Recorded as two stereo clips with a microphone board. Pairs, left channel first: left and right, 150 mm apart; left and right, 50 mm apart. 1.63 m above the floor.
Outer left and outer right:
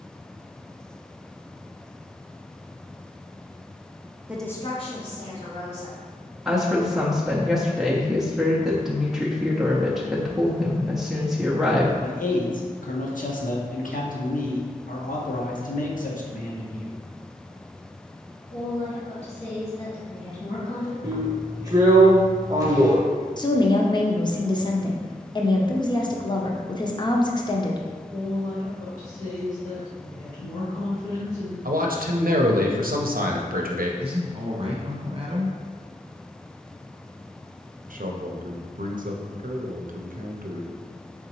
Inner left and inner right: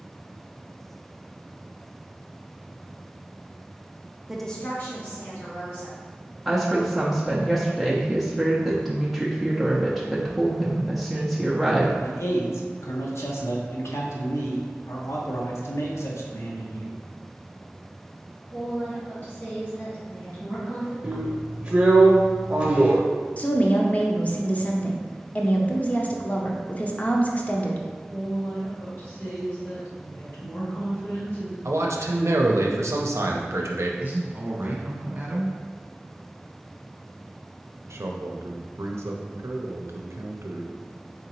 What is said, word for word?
The destruction of Santa Rosa. As for the sum spent yesterday, he asserted that Dmitry Fyodorovich had told him as soon as he arrived. Aides, Colonel Cheslev and Captain Lee, are authorized to make such demand. All I'm about to say is that they have more confidence. Drill on board. Soon the young maiden was seen descending, and the enthusiastic lover, with his arms extended. All I'm about to say is that they have more confidence. I watched him narrowly for some sign of perturbation. Isn't all right, Uncle Adam? Shuffle brings up the hurdle to encounter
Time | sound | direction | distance
4.3 | a woman speaking | 10° right (ahead or behind) | 0.5 m
6.5 | a woman speaking | centre (ahead or behind) | 0.5 m
12.0 | a man speaking | 70° left (ahead or behind) | 0.8 m
18.5 | a woman speaking | 45° left (ahead or behind) | 1.2 m
21.0 | a drill | 25° right (ahead or behind) | 0.8 m
23.4 | a woman speaking | 30° left (ahead or behind) | 0.6 m
28.1 | a woman speaking | 70° left (ahead or behind) | 1.2 m
31.6 | a man speaking | 85° right | 0.6 m
34.0 | a man speaking | 40° right (ahead or behind) | 1.1 m
37.9 | a man speaking | 70° right (ahead or behind) | 0.6 m